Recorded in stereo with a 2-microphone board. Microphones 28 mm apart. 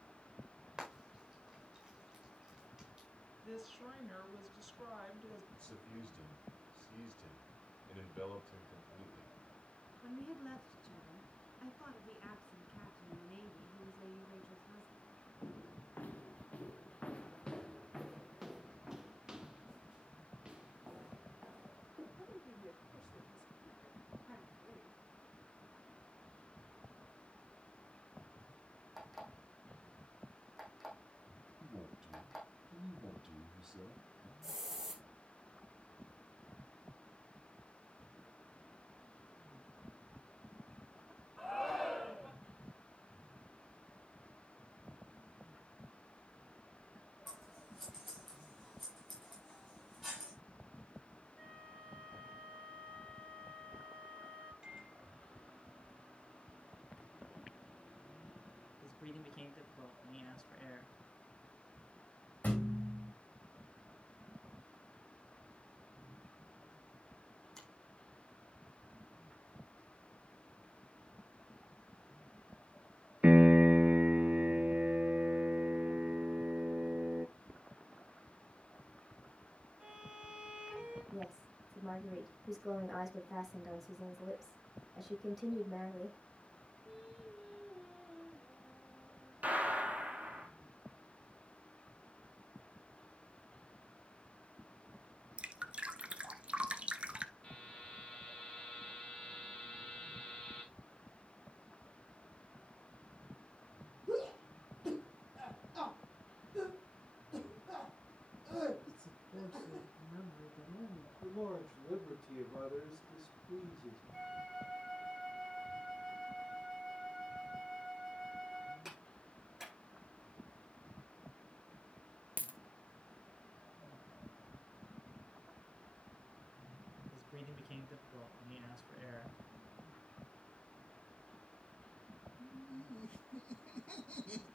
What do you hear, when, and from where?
0.8 s frying: 20° right (ahead or behind), 4.5 m
3.4 s a woman speaking: 5° right (ahead or behind), 1.9 m
5.5 s a man speaking: 35° left (ahead or behind), 5 m
10.0 s a woman speaking: 30° left (ahead or behind), 1.8 m
15.4 s footsteps: 85° left, 1.2 m; by 22.1 s 40° right (ahead or behind), 2.5 m
22.2 s a woman speaking: 20° left (ahead or behind), 5 m
29.0 s an alarm clock: centre (ahead or behind), 3.5 m
31.6 s a man speaking: 20° right (ahead or behind), 5 m
34.4 s a hiss: 10° right (ahead or behind), 7 m
41.4 s a shout: 5° left (ahead or behind), 1.6 m
47.3 s scissors: 5° left (ahead or behind), 4.5 m
51.4 s a flute: centre (ahead or behind), 7 m
54.6 s a microwave: 25° right (ahead or behind), 4 m
58.8 s a man speaking: 30° left (ahead or behind), 1.5 m
62.4 s a thud: 75° left (ahead or behind), 3 m
67.5 s a finger snap: 10° left (ahead or behind), 5.5 m
73.2 s a piano: 60° right (ahead or behind), 0.6 m
79.8 s a violin: 30° right (ahead or behind), 4 m
81.1 s a woman speaking: 5° right (ahead or behind), 5 m
86.8 s singing: 15° right (ahead or behind), 5.5 m
89.4 s a gunshot: 65° right (ahead or behind), 1.9 m
95.4 s dripping: 45° right (ahead or behind), 0.8 m
97.4 s a buzzer: 30° left (ahead or behind), 5 m
104.1 s a shout: 5° left (ahead or behind), 6.5 m
108.9 s a woman speaking: 30° left (ahead or behind), 1.2 m
111.2 s a man speaking: 20° left (ahead or behind), 5.5 m
114.1 s a flute: 5° left (ahead or behind), 3.5 m
118.8 s a clap: 15° right (ahead or behind), 7.5 m
122.4 s a dropped coin: 75° right (ahead or behind), 0.7 m
127.1 s a man speaking: 20° right (ahead or behind), 1.4 m
132.4 s laughter: 45° left (ahead or behind), 2.5 m